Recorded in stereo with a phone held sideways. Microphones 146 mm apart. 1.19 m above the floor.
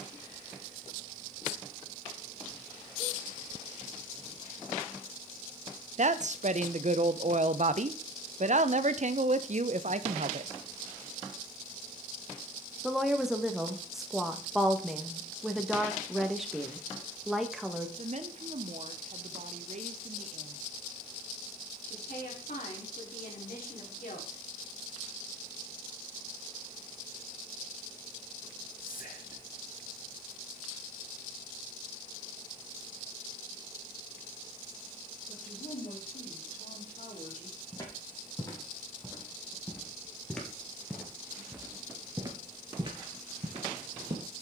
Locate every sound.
6.0 s a woman speaking: 55° right (ahead or behind), 0.5 m
12.8 s a woman speaking: centre (ahead or behind), 0.9 m
18.0 s a woman speaking: 50° right (ahead or behind), 0.8 m
21.9 s a woman speaking: 80° left, 3 m
28.8 s whispering: 70° left (ahead or behind), 1.3 m
35.3 s a woman speaking: 80° left, 2.5 m
37.7 s footsteps: 25° left (ahead or behind), 3 m; by 44.3 s 50° right (ahead or behind), 1.7 m